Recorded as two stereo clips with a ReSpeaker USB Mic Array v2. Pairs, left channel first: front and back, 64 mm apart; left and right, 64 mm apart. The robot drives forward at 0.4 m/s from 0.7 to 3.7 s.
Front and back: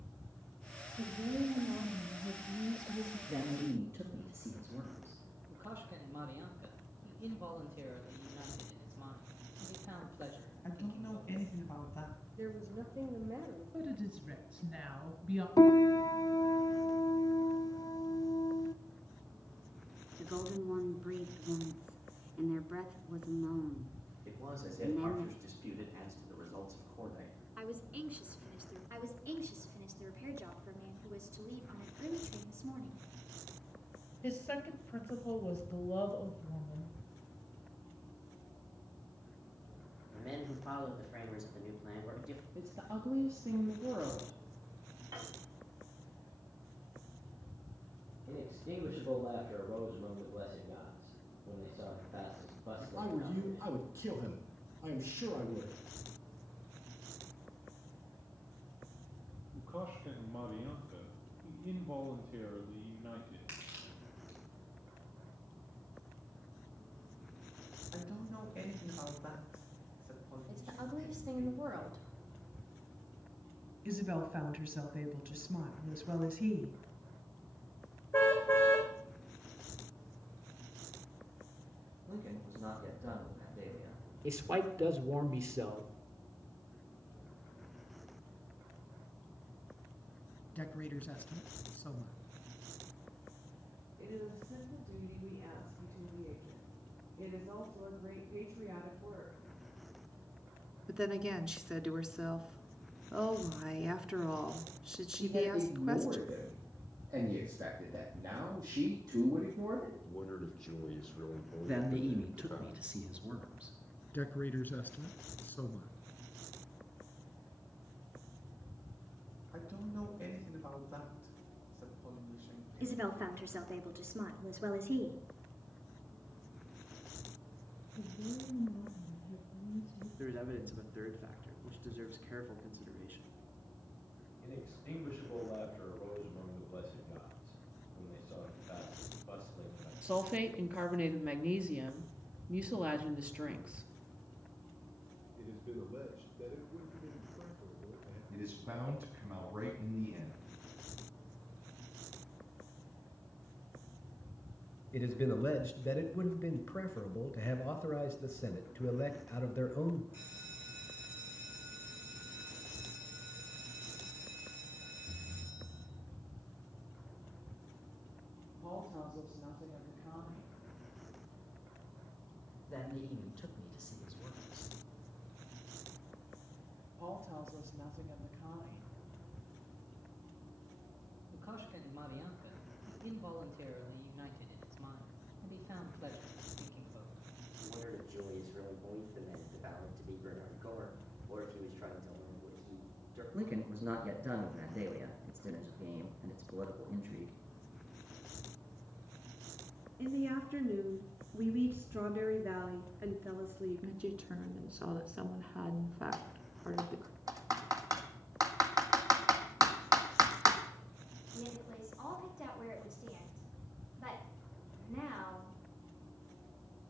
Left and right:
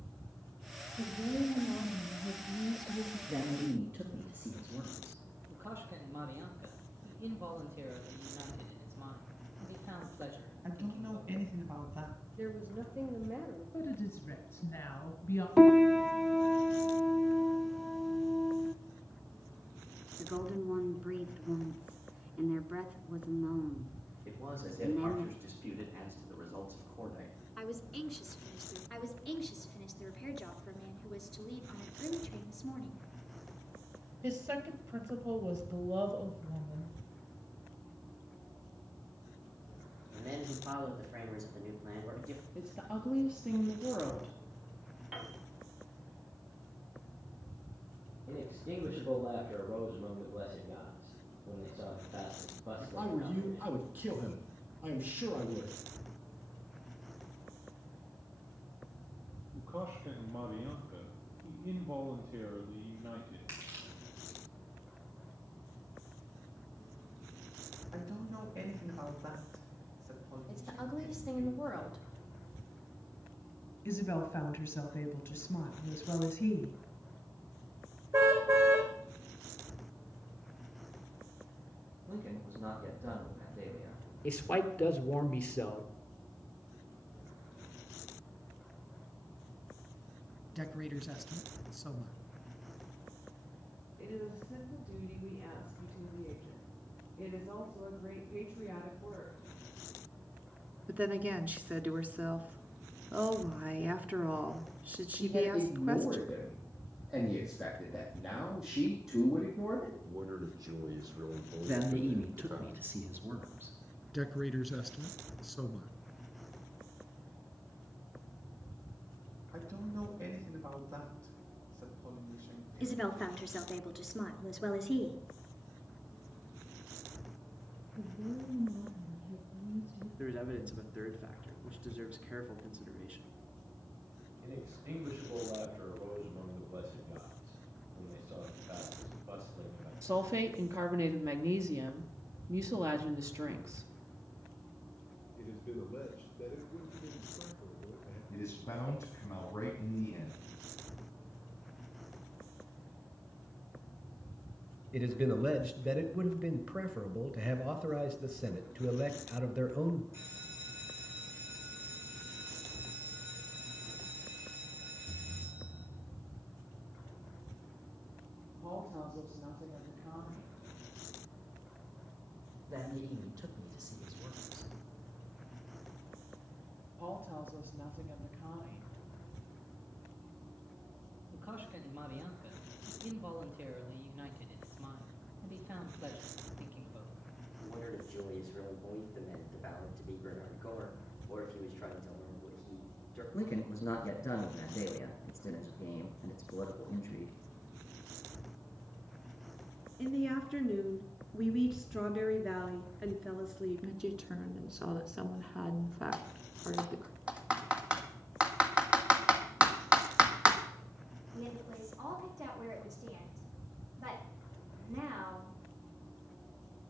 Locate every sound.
1.0 s a woman speaking: straight behind, 3.5 m
3.3 s a man speaking: 140° right, 2.5 m; by 5.2 s 145° right, 2.5 m
5.5 s a man speaking: 130° right, 3.5 m
10.6 s a man speaking: 55° right, 3.5 m
12.4 s a woman speaking: 145° right, 3 m
13.7 s a woman speaking: 115° left, 1.6 m
15.6 s a piano: straight ahead, 0.7 m
20.2 s a woman speaking: 125° right, 1.3 m
24.2 s a man speaking: 140° right, 7 m
27.6 s a woman speaking: 175° left, 1.2 m
28.9 s a woman speaking: 175° left, 2 m
34.2 s a woman speaking: 60° right, 3 m
40.1 s a man speaking: 100° right, 6.5 m
42.5 s a woman speaking: 160° right, 2.5 m
45.1 s a piano: 165° right, 5.5 m
48.3 s a man speaking: 140° right, 5 m
52.8 s a man speaking: 145° right, 4.5 m
59.5 s a man speaking: 125° right, 2.5 m
63.5 s crushing: 125° right, 6.5 m
67.9 s a man speaking: 110° right, 5.5 m
70.5 s a woman speaking: 170° right, 4.5 m
73.8 s a woman speaking: 130° left, 2.5 m
78.1 s a car horn: 70° right, 4.5 m
82.1 s a man speaking: 135° right, 5.5 m
84.2 s a man speaking: 155° left, 2 m
90.5 s a man speaking: straight ahead, 1.2 m
94.0 s a woman speaking: 160° right, 8.5 m
100.9 s a woman speaking: 115° right, 1.2 m
105.2 s a man speaking: 170° right, 4 m
110.0 s a man speaking: 75° right, 3.5 m
111.7 s a man speaking: 120° right, 2 m
114.1 s a man speaking: straight ahead, 1.3 m
119.5 s a man speaking: 120° right, 5 m
122.8 s a woman speaking: 175° right, 1.9 m
128.0 s a woman speaking: 40° right, 2.5 m
130.2 s a man speaking: 150° right, 1.9 m
134.4 s a man speaking: 70° right, 9 m
140.0 s a woman speaking: 115° right, 1.9 m
145.4 s a man speaking: 155° left, 3 m
148.3 s a man speaking: 140° left, 6.5 m
154.9 s a man speaking: 45° right, 1.3 m
160.1 s a bell: 125° right, 9.5 m
165.1 s a thud: 95° right, 6 m
168.6 s a woman speaking: 115° right, 4 m
172.7 s a man speaking: 70° right, 4.5 m
177.0 s a woman speaking: 145° right, 3 m
181.3 s a man speaking: 145° right, 2.5 m
187.6 s a man speaking: 170° left, 9 m
193.3 s a man speaking: 130° left, 6.5 m
200.0 s a woman speaking: 170° right, 1.5 m
203.8 s a woman speaking: 155° right, 1.2 m
206.1 s typing on a keyboard: 160° right, 1.6 m
211.3 s a woman speaking: 105° right, 7 m